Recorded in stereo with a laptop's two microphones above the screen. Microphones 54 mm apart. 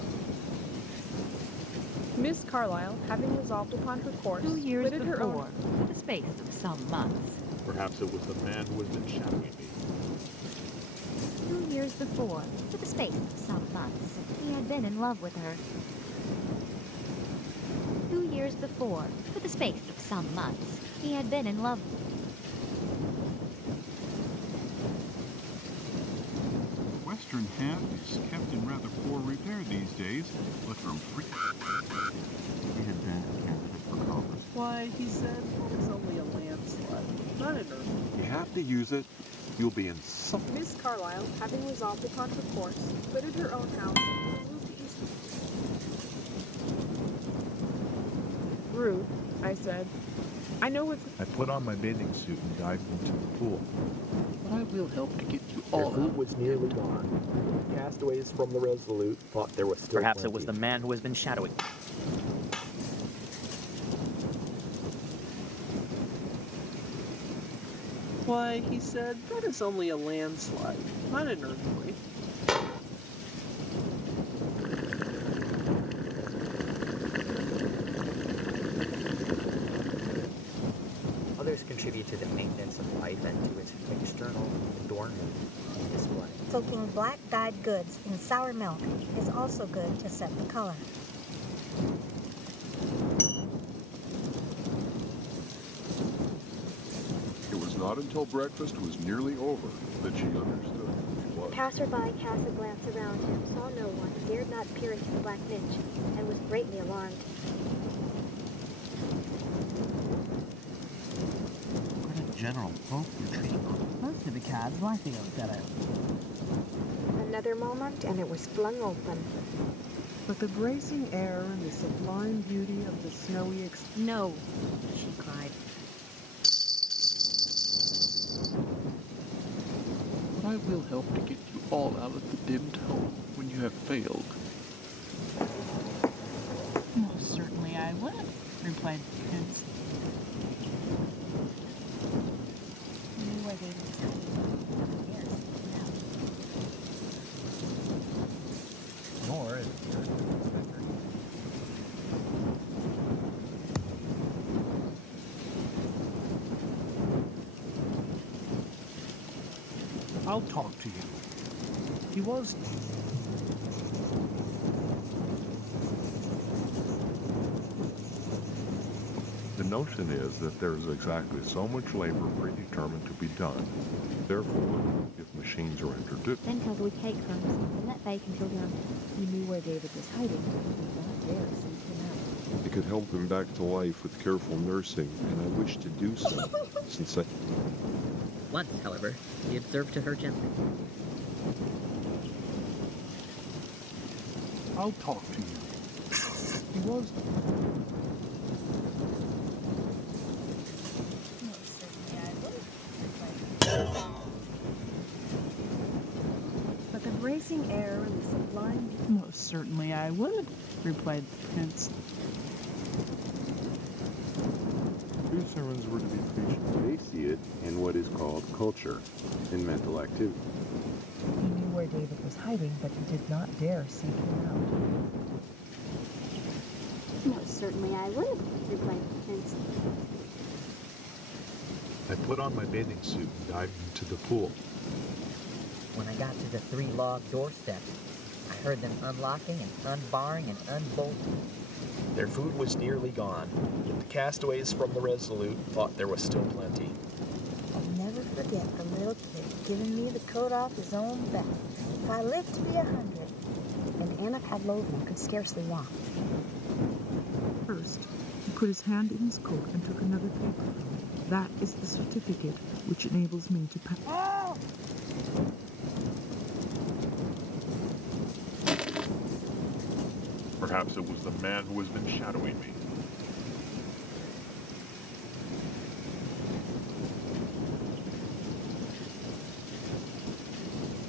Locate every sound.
2.2 s a woman speaking: 25° left (ahead or behind)
4.4 s a woman speaking: 35° right (ahead or behind)
7.7 s a man speaking: 15° left (ahead or behind)
11.5 s a woman speaking: 65° left (ahead or behind)
18.1 s a woman speaking: 20° left (ahead or behind)
26.9 s a man speaking: 20° left (ahead or behind)
31.3 s an alarm: 10° right (ahead or behind)
32.7 s a man speaking: 55° left (ahead or behind)
34.5 s a woman speaking: 60° right (ahead or behind)
38.2 s a man speaking: 85° left
40.5 s a woman speaking: 60° left (ahead or behind)
44.0 s a guitar: 40° left (ahead or behind)
48.7 s a woman speaking: 50° left (ahead or behind)
51.2 s a man speaking: 45° left (ahead or behind)
54.4 s a woman speaking: 25° right (ahead or behind)
55.8 s a man speaking: 50° right (ahead or behind)
60.0 s a man speaking: 50° right (ahead or behind)
61.6 s a gunshot: 15° left (ahead or behind)
68.3 s a woman speaking: 5° left (ahead or behind)
72.5 s an explosion: 10° right (ahead or behind)
74.6 s boiling: 5° left (ahead or behind)
81.4 s a man speaking: 55° left (ahead or behind)
86.5 s a woman speaking: 65° right (ahead or behind)
93.2 s a bell: 50° left (ahead or behind)
97.5 s a man speaking: 15° left (ahead or behind)
101.4 s a woman speaking: 30° left (ahead or behind)
112.0 s a man speaking: 5° left (ahead or behind)
114.0 s a man speaking: 45° right (ahead or behind)
117.2 s a woman speaking: 10° right (ahead or behind)
120.3 s a woman speaking: 70° left (ahead or behind)
124.0 s a woman speaking: 30° right (ahead or behind)
126.4 s a bell: 15° left (ahead or behind)
130.4 s a woman speaking: 20° right (ahead or behind)
135.4 s footsteps: 55° left (ahead or behind); by 136.8 s 65° left (ahead or behind)
136.9 s a woman speaking: 30° right (ahead or behind)
143.2 s a woman speaking: 45° right (ahead or behind)
149.2 s a man speaking: 75° right (ahead or behind)
153.8 s a thud: 15° left (ahead or behind)
160.3 s a man speaking: 45° right (ahead or behind)
162.6 s writing: 65° left (ahead or behind)
169.6 s a man speaking: 45° left (ahead or behind)
176.5 s a woman speaking: 45° left (ahead or behind)
179.2 s a woman speaking: 55° left (ahead or behind)
182.7 s a man speaking: 5° right (ahead or behind)
186.2 s a giggle: 75° left (ahead or behind)
188.5 s a man speaking: 25° right (ahead or behind)
194.8 s a man speaking: 20° right (ahead or behind)
196.1 s tearing paper: 75° right (ahead or behind)
201.4 s a woman speaking: 45° left (ahead or behind)
203.6 s a clunk: centre (ahead or behind)
206.9 s a woman speaking: 45° right (ahead or behind)
209.1 s a woman speaking: 55° left (ahead or behind)
215.3 s a man speaking: 50° left (ahead or behind)
216.8 s a man speaking: 60° left (ahead or behind)
221.4 s a woman speaking: 10° right (ahead or behind)
227.2 s a woman speaking: 65° left (ahead or behind)
232.1 s a man speaking: 15° right (ahead or behind)
235.9 s a man speaking: 85° right
242.2 s a man speaking: 10° left (ahead or behind)
247.7 s a woman speaking: 85° left
254.0 s a woman speaking: 70° left (ahead or behind)
257.7 s a woman speaking: 55° left (ahead or behind)
264.1 s a scream: 65° right (ahead or behind)
268.7 s crushing: 20° right (ahead or behind)
270.6 s a man speaking: 45° left (ahead or behind)